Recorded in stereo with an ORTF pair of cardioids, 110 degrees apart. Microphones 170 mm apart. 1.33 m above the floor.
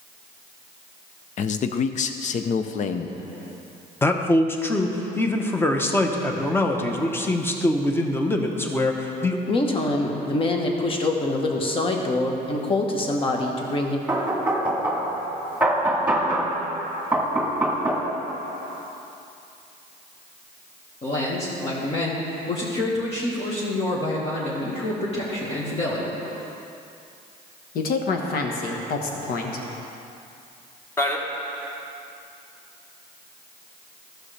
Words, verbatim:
As the Greeks signal flame. That holds true even for very slight abnormalities, which seem still within the limits where the... Meantime, the man had pushed open a little side door and called to somebody to bring him... The lands, like the men, were secured to a chief or seigneur by a bond of mutual protection and fidelity. You take my fancy, that's the point.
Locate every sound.
1.4 s a man speaking: 50° left, 0.7 m
4.0 s a man speaking: 15° left, 1.0 m
9.5 s a woman speaking: 35° left, 1.2 m
14.1 s knocking: 10° right, 1.7 m
21.0 s a man speaking: 40° left, 1.7 m
27.8 s a woman speaking: 65° left, 1.3 m
31.0 s a man speaking: 15° left, 1.4 m